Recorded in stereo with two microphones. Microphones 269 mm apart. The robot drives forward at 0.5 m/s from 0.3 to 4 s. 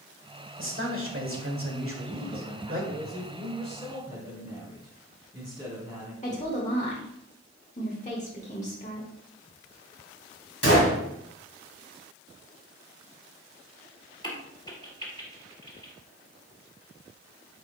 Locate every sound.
0.6 s a man speaking: 50° right (ahead or behind), 1.8 m
2.0 s a man speaking: 25° right (ahead or behind), 3.5 m; by 6.1 s 20° right (ahead or behind), 4.5 m
6.2 s a woman speaking: 25° left (ahead or behind), 1.1 m
10.6 s a gunshot: 60° left (ahead or behind), 2 m
14.2 s a crack: 20° left (ahead or behind), 1.8 m